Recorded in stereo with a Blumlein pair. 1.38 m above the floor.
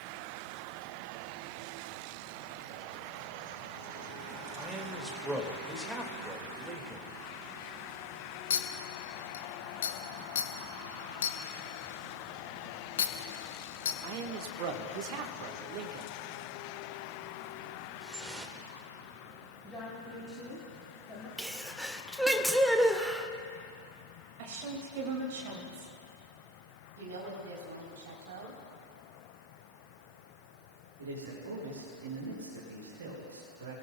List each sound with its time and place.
4.6 s a man speaking: straight ahead, 1.9 m
8.5 s a clink: 60° left, 0.8 m
14.0 s a man speaking: 45° right, 1.4 m
18.0 s dripping: 10° right, 1.6 m
19.6 s a woman speaking: 5° left, 4 m
21.4 s a sneeze: straight ahead, 1.3 m
24.4 s a woman speaking: 50° right, 2.5 m
27.0 s a woman speaking: 60° right, 3.5 m
31.0 s a man speaking: 65° right, 5.5 m